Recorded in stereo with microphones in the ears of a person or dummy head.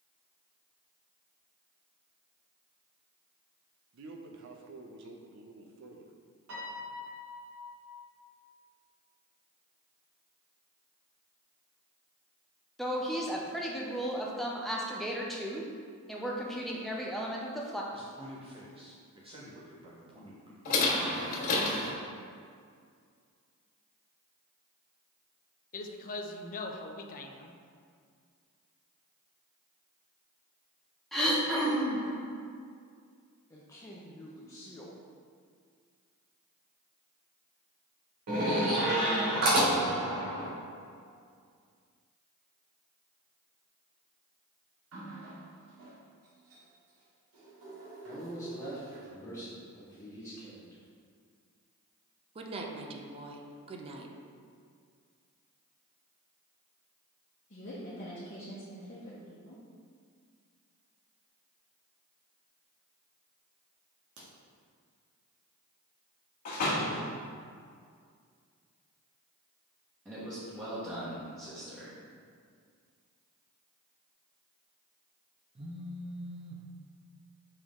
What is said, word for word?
The open half door was opened a little further. So here's a pretty good rule of thumb astrogator two, and we're computing every element of the flux. Pointed face, accentuated by the pointed beam. It is because you know how weak I am. And can you, Lucille? Everyone's left at the mercy. Hopefully he's killed. Good night, my dear boy. Good night. Do you admit that education is unfit for the people? And it was well done, sister.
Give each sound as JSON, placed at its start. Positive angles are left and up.
{"t": 3.9, "sound": "a man speaking", "side_deg": -65, "distance_m": 0.8}
{"t": 6.5, "sound": "a piano", "side_deg": -75, "distance_m": 2.5}
{"t": 12.8, "sound": "a woman speaking", "side_deg": 0, "distance_m": 0.6}
{"t": 17.9, "sound": "a man speaking", "side_deg": -30, "distance_m": 1.5}
{"t": 20.6, "sound": "a rattle", "side_deg": 50, "distance_m": 1.8}
{"t": 25.7, "sound": "a man speaking", "side_deg": 45, "distance_m": 0.8}
{"t": 31.1, "sound": "throat clearing", "side_deg": 0, "distance_m": 1.0}
{"t": 33.5, "sound": "a woman speaking", "side_deg": 15, "distance_m": 0.7}
{"t": 38.3, "sound": "a door slam", "side_deg": -50, "distance_m": 2.0}
{"t": 44.9, "sound": "a running tap", "side_deg": -80, "distance_m": 2.0}
{"t": 48.0, "sound": "a man speaking", "side_deg": 15, "distance_m": 2.5}
{"t": 52.4, "sound": "a woman speaking", "side_deg": -35, "distance_m": 0.6}
{"t": 57.5, "sound": "a woman speaking", "side_deg": 35, "distance_m": 1.3}
{"t": 64.2, "sound": "a crack", "side_deg": -70, "distance_m": 1.8}
{"t": 66.5, "sound": "a door slam", "side_deg": 50, "distance_m": 1.3}
{"t": 70.0, "sound": "a man speaking", "side_deg": -15, "distance_m": 1.2}
{"t": 75.5, "sound": "a phone buzzing", "side_deg": -30, "distance_m": 0.7}